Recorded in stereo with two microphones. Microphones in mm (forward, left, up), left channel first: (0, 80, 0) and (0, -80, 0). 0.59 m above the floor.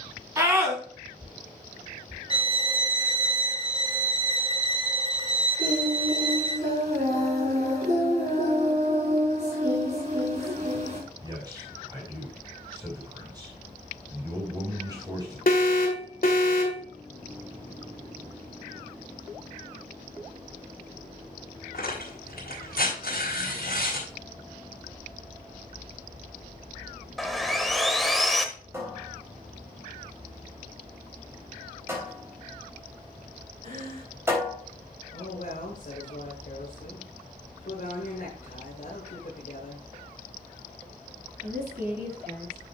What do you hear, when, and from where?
0.4 s a scream: 15° right (ahead or behind), 4 m
2.3 s a violin: 35° right (ahead or behind), 1.0 m
5.6 s singing: 50° right (ahead or behind), 5 m
11.2 s a man speaking: 25° right (ahead or behind), 5 m
15.5 s an alarm: 60° left (ahead or behind), 2 m
21.7 s tearing paper: 75° left (ahead or behind), 4 m
27.2 s sawing: centre (ahead or behind), 1.0 m
28.7 s a cupboard door: 15° right (ahead or behind), 3.5 m
33.6 s breathing: 45° right (ahead or behind), 5 m
35.1 s a man speaking: 70° left (ahead or behind), 1.8 m
41.4 s a woman speaking: 65° right (ahead or behind), 4 m